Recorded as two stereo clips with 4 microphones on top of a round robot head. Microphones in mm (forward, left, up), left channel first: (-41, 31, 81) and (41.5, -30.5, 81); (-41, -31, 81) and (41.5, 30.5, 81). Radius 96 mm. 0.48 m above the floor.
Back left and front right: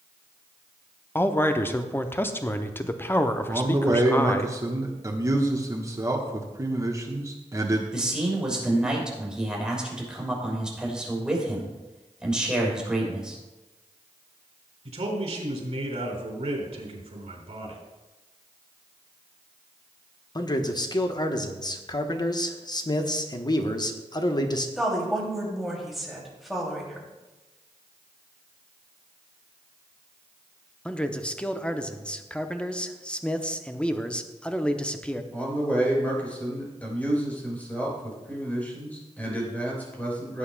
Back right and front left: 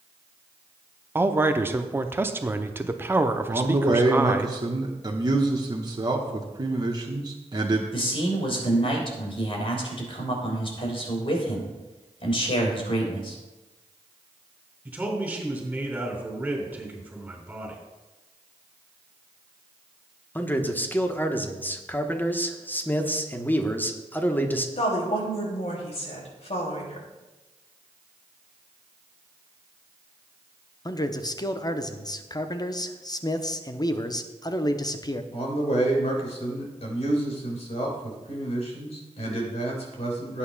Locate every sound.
1.1 s a man speaking: 90° left, 0.8 m
3.5 s a man speaking: 10° left, 1.3 m
7.9 s a man speaking: 120° right, 3.5 m
14.8 s a man speaking: 40° right, 3.5 m
20.4 s a man speaking: 155° left, 1.2 m
24.8 s a woman speaking: 125° right, 3 m
30.9 s a man speaking: 145° right, 0.9 m
35.3 s a man speaking: 140° right, 4 m